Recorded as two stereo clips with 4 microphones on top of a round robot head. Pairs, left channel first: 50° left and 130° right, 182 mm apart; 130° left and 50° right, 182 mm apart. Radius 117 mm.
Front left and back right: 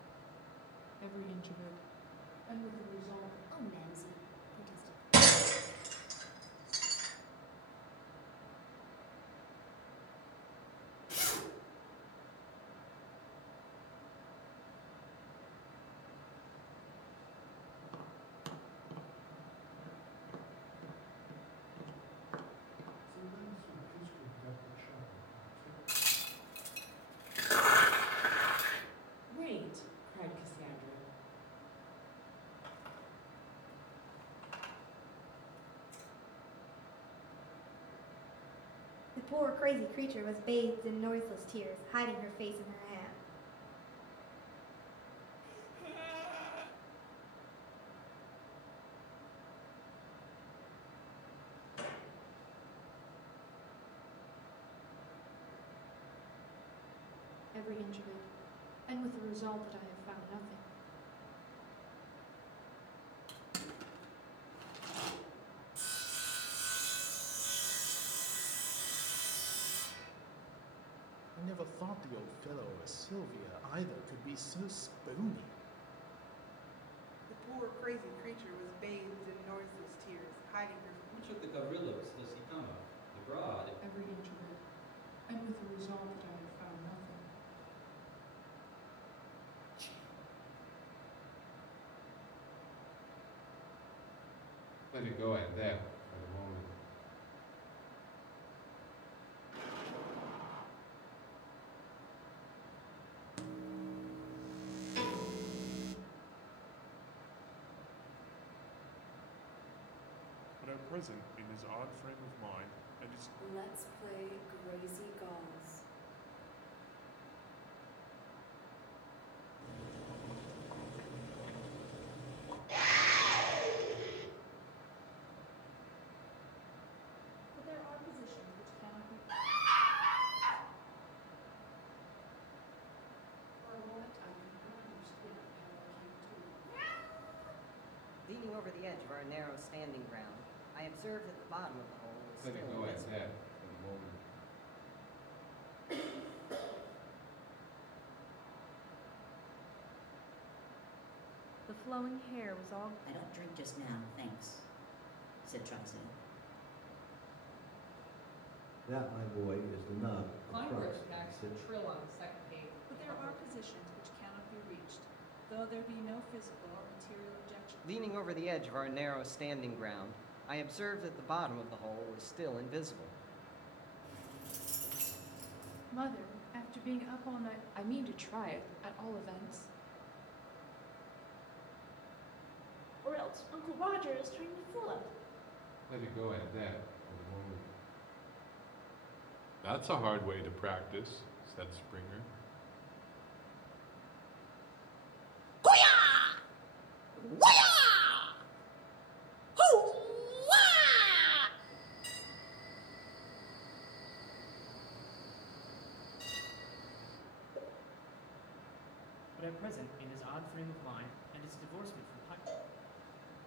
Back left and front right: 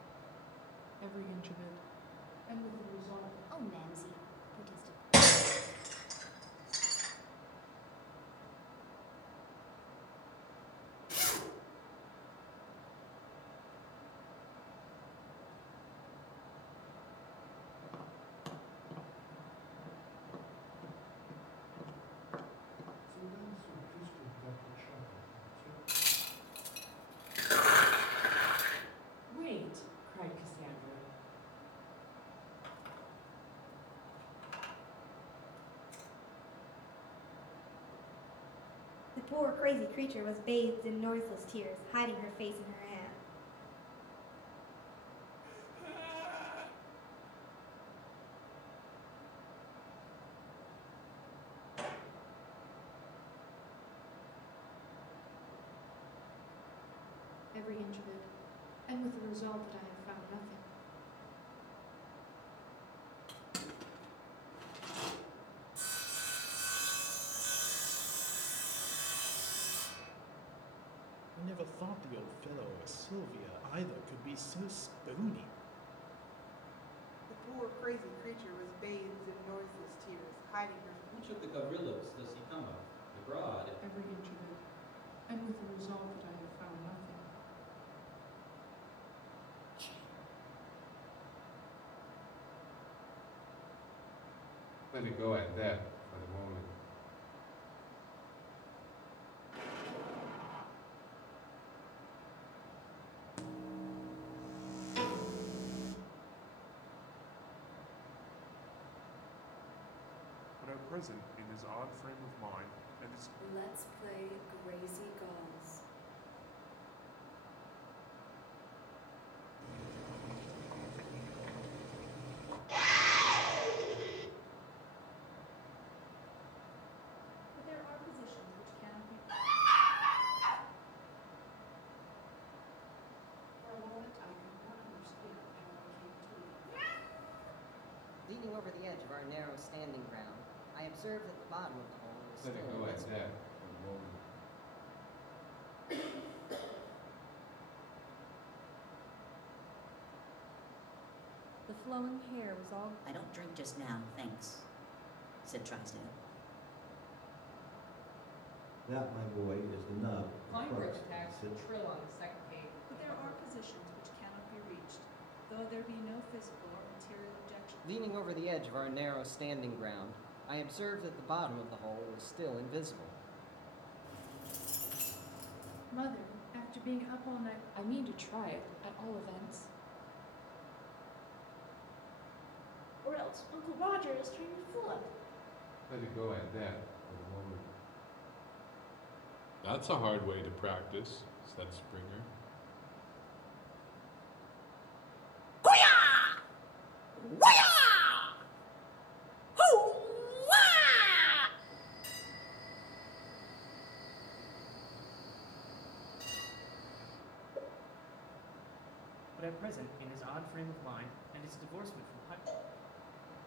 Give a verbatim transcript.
Every inch of it. And with the result... Oh, Nancy, protested. Wait, cried Cassandra. The poor crazy creature was bathed in noiseless tears, hiding her face in her hand. Every inch of it, and with the result that I have found nothing. I never thought the old fellow or Sylvia either could be so spoony. The poor crazy creature was bathed in noiseless tears, hiding her. Which of the Gavrilovs does he come of? The broad? Every inch of it, and with the result that I have found nothing. Let it go at that for the moment. But at present, in his odd frame of mind, and his... Let's play Crazy Gauls. Leaning over the edge of our narrow standing ground, I observed that the bottom of the hole was still invisible. Let it go at that for the moment. The flowing hair was all... I don't drink just now, thanks, said Trysdale. That, my boy, is the nub. Congress tax the trill on the second page. But there are positions which cannot be reached, though there be no physical or material objection. Leaning over the edge of our narrow standing ground, I observed that the bottom of the hole was still invisible. Mother, after being up all night, I mean to try it, at all events. Or else Uncle Roger is turning the flood. Let it go at that for the moment. That's a hard way to practice, said Springer. Hoo-yah! Wah-yah! Hoo-wah! But at present, in his odd frame of mind and his divorcement from Hutton,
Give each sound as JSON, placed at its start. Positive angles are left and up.
{"t": 1.0, "sound": "a woman speaking", "azimuth_deg": 5, "distance_m": 0.8}
{"t": 3.5, "sound": "a woman speaking", "azimuth_deg": 50, "distance_m": 1.0}
{"t": 5.1, "sound": "breaking glass", "azimuth_deg": -140, "distance_m": 2.5}
{"t": 11.1, "sound": "a zipper", "azimuth_deg": 95, "distance_m": 1.7}
{"t": 17.8, "sound": "tapping", "azimuth_deg": -140, "distance_m": 0.5}
{"t": 23.1, "sound": "a man speaking", "azimuth_deg": -115, "distance_m": 2.5}
{"t": 25.9, "sound": "a crack", "azimuth_deg": 120, "distance_m": 1.2}
{"t": 29.3, "sound": "a woman speaking", "azimuth_deg": -110, "distance_m": 2.0}
{"t": 32.6, "sound": "a running tap", "azimuth_deg": 125, "distance_m": 2.5}
{"t": 39.2, "sound": "a woman speaking", "azimuth_deg": 170, "distance_m": 1.0}
{"t": 45.4, "sound": "a gasp", "azimuth_deg": -115, "distance_m": 1.4}
{"t": 51.8, "sound": "a gunshot", "azimuth_deg": 40, "distance_m": 0.7}
{"t": 57.5, "sound": "a woman speaking", "azimuth_deg": 175, "distance_m": 1.3}
{"t": 63.3, "sound": "crushing", "azimuth_deg": -135, "distance_m": 1.4}
{"t": 65.8, "sound": "sawing", "azimuth_deg": -120, "distance_m": 2.5}
{"t": 71.4, "sound": "a man speaking", "azimuth_deg": -75, "distance_m": 0.8}
{"t": 77.3, "sound": "a woman speaking", "azimuth_deg": -160, "distance_m": 1.3}
{"t": 81.1, "sound": "a man speaking", "azimuth_deg": -110, "distance_m": 4.0}
{"t": 83.8, "sound": "a woman speaking", "azimuth_deg": -105, "distance_m": 3.0}
{"t": 89.8, "sound": "whispering", "azimuth_deg": -80, "distance_m": 1.2}
{"t": 94.9, "sound": "a man speaking", "azimuth_deg": 65, "distance_m": 1.4}
{"t": 99.5, "sound": "an explosion", "azimuth_deg": -135, "distance_m": 2.0}
{"t": 103.4, "sound": "a microwave", "azimuth_deg": -155, "distance_m": 0.7}
{"t": 105.0, "sound": "a piano", "azimuth_deg": -170, "distance_m": 3.0}
{"t": 110.6, "sound": "a man speaking", "azimuth_deg": -110, "distance_m": 0.7}
{"t": 113.4, "sound": "a woman speaking", "azimuth_deg": 125, "distance_m": 2.0}
{"t": 119.6, "sound": "boiling", "azimuth_deg": -10, "distance_m": 1.0}
{"t": 122.7, "sound": "a scream", "azimuth_deg": -135, "distance_m": 1.7}
{"t": 127.6, "sound": "a woman speaking", "azimuth_deg": 160, "distance_m": 1.0}
{"t": 129.3, "sound": "a scream", "azimuth_deg": 180, "distance_m": 3.0}
{"t": 133.6, "sound": "a woman speaking", "azimuth_deg": -125, "distance_m": 2.5}
{"t": 136.7, "sound": "a cat meowing", "azimuth_deg": 85, "distance_m": 1.3}
{"t": 138.2, "sound": "a man speaking", "azimuth_deg": -75, "distance_m": 0.8}
{"t": 142.4, "sound": "a man speaking", "azimuth_deg": 180, "distance_m": 3.5}
{"t": 145.9, "sound": "a cough", "azimuth_deg": 155, "distance_m": 1.2}
{"t": 151.7, "sound": "a woman speaking", "azimuth_deg": -30, "distance_m": 0.6}
{"t": 153.1, "sound": "a man speaking", "azimuth_deg": 45, "distance_m": 1.3}
{"t": 158.9, "sound": "a man speaking", "azimuth_deg": -75, "distance_m": 1.3}
{"t": 160.5, "sound": "a woman speaking", "azimuth_deg": 175, "distance_m": 3.5}
{"t": 162.9, "sound": "a woman speaking", "azimuth_deg": 165, "distance_m": 1.4}
{"t": 167.8, "sound": "a man speaking", "azimuth_deg": -50, "distance_m": 0.6}
{"t": 174.0, "sound": "keys jangling", "azimuth_deg": 180, "distance_m": 1.3}
{"t": 175.9, "sound": "a woman speaking", "azimuth_deg": 140, "distance_m": 1.4}
{"t": 177.8, "sound": "a woman speaking", "azimuth_deg": 145, "distance_m": 0.9}
{"t": 183.0, "sound": "a woman speaking", "azimuth_deg": 145, "distance_m": 0.8}
{"t": 185.9, "sound": "a man speaking", "azimuth_deg": -150, "distance_m": 1.0}
{"t": 189.6, "sound": "a man speaking", "azimuth_deg": 150, "distance_m": 0.8}
{"t": 195.6, "sound": "a shout", "azimuth_deg": -160, "distance_m": 0.6}
{"t": 201.6, "sound": "a bell", "azimuth_deg": 135, "distance_m": 3.5}
{"t": 207.6, "sound": "a pop", "azimuth_deg": -135, "distance_m": 3.5}
{"t": 209.4, "sound": "a man speaking", "azimuth_deg": 10, "distance_m": 0.8}
{"t": 212.5, "sound": "a cowbell", "azimuth_deg": 165, "distance_m": 2.0}